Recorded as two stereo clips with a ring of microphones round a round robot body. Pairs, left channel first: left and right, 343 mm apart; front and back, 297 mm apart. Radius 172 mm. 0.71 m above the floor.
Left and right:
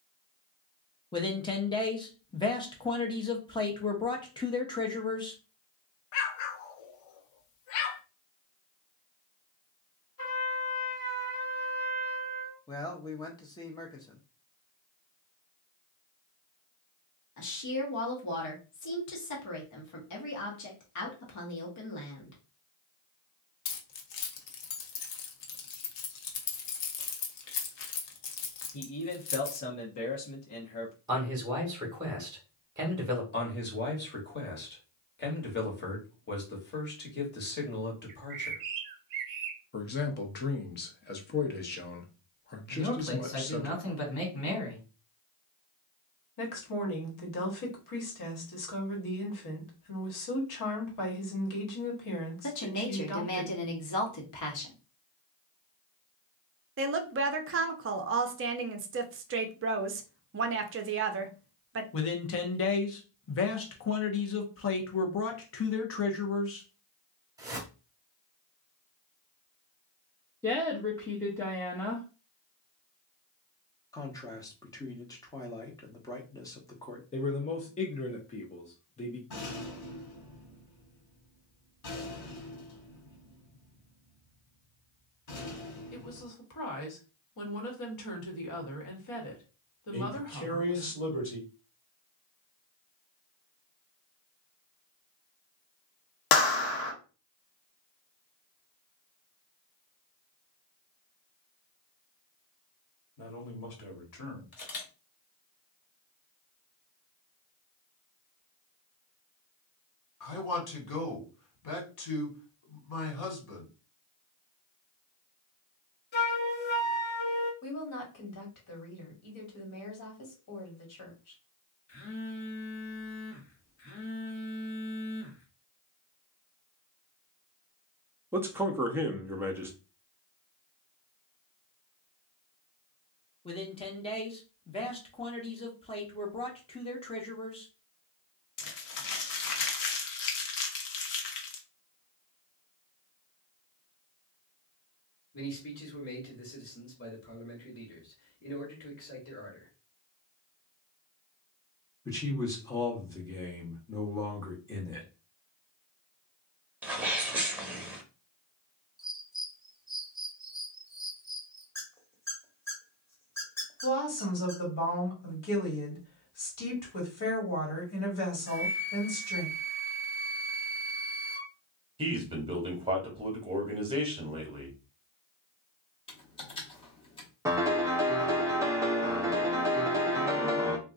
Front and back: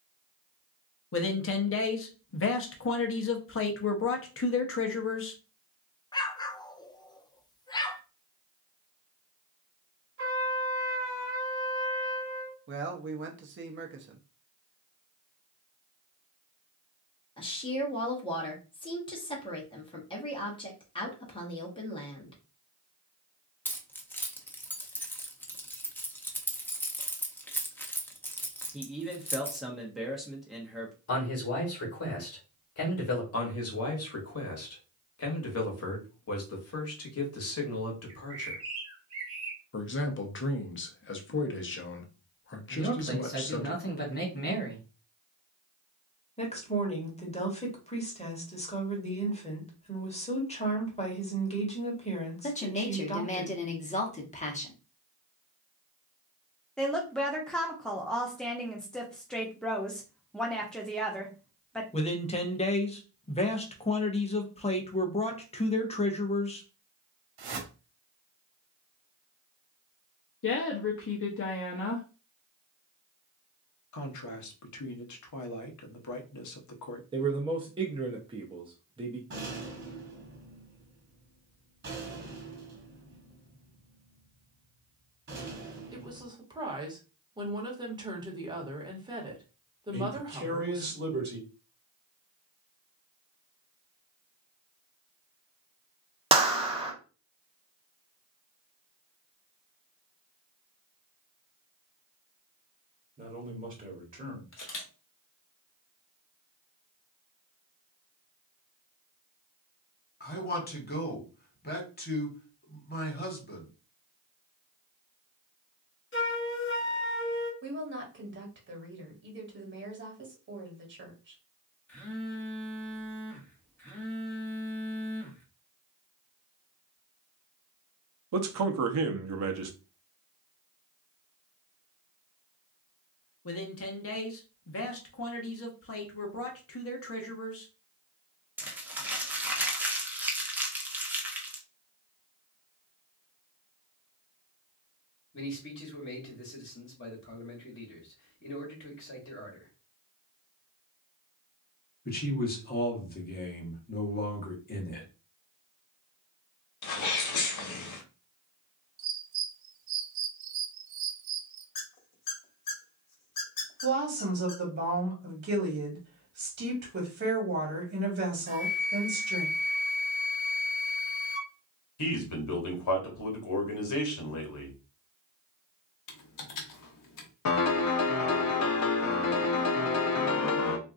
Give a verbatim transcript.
Within ten days, vast quantities of plate were brought to their treasurers. Well, we went to see Murchison. A sheer wall of water seemed to separate them from every object out upon the open land. He even felt some embarrassment in her. On his wife's request, Canon developed. On his wife's request, Canon Developert was the first to give the signal of departure. For example, dreams, as Freud has shown, are just as much subject. I do nothing but make merry. Next morning, the Delphic priestess discovered the infant and was so charmed by his engaging appearance. Such a nature demanded an exalted passion. They looked rather comical, all standing in stiff, straight rows, one after the other. But within ten days, vast quantities of plate were brought to their treasurers. Dead, repeated Diana. Contrast between its twilight and the brightness of the court. They were the most ignorant of peoples. They be It was a surprise when one of them turned to the other and fed it. The a mother precarious liberty. Not only must I return, I want to go back to my husband. We will not conduct the reader either to the mayor's office or to the church. Let's conquer him, Your Majesty. Within ten days, vast quantities of plate were brought to their treasurers. Many speeches were made to the citizens by the parliamentary leaders in order to excite their ardor. But he was of the game, no longer in it. Blossoms of the balm of Gilead, steeped with fair water in a vessel, then strained. He's been building quite a political organization lately.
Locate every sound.
1.1 s a man speaking: 20° left, 0.7 m
6.1 s an explosion: 80° left, 0.5 m
10.2 s a trumpet: 135° left, 1.7 m
12.7 s a man speaking: 165° left, 0.6 m
17.4 s a woman speaking: 70° left, 1.1 m
23.6 s keys jangling: 85° left, 0.9 m
28.7 s a man speaking: 90° left, 1.0 m
31.1 s a man speaking: 15° right, 1.2 m
33.3 s a man speaking: 30° left, 1.3 m
38.1 s a bird: 125° right, 0.6 m
39.7 s a man speaking: 35° left, 0.8 m
42.7 s a man speaking: 50° left, 1.9 m
46.4 s a woman speaking: 65° left, 1.4 m
52.4 s a woman speaking: 65° left, 1.2 m
56.8 s a woman speaking: 85° right, 0.5 m
61.9 s a man speaking: 60° left, 0.7 m
67.4 s a whoosh: 170° right, 1.0 m
70.4 s a woman speaking: 10° left, 0.7 m
73.9 s a man speaking: 10° left, 0.8 m
77.1 s a man speaking: 130° left, 0.6 m
79.3 s a rattle: 125° left, 1.6 m
85.9 s a woman speaking: 105° left, 1.3 m
89.9 s a man speaking: 135° left, 1.6 m
96.3 s a clap: 110° left, 1.3 m
103.2 s a man speaking: 120° left, 1.4 m
104.5 s a camera shutter: 35° left, 1.5 m
110.2 s a man speaking: 55° left, 1.7 m
116.1 s a flute: 35° left, 1.1 m
117.6 s a woman speaking: 130° left, 1.6 m
121.9 s a phone buzzing: 80° left, 1.3 m
128.3 s a man speaking: 170° right, 0.7 m
133.4 s a man speaking: 20° left, 1.1 m
138.6 s crumpling: 95° left, 0.9 m
145.3 s a man speaking: 45° left, 1.4 m
152.1 s a man speaking: 20° left, 1.1 m
156.8 s a sneeze: 5° right, 1.2 m
159.0 s a bird: straight behind, 0.5 m
161.8 s a squeak: 5° left, 1.1 m
163.8 s a woman speaking: 130° left, 1.7 m
168.5 s a flute: 165° right, 0.9 m
172.0 s a man speaking: 15° right, 1.2 m
176.1 s typing on a keyboard: 15° left, 0.8 m
177.4 s a piano: 10° right, 0.5 m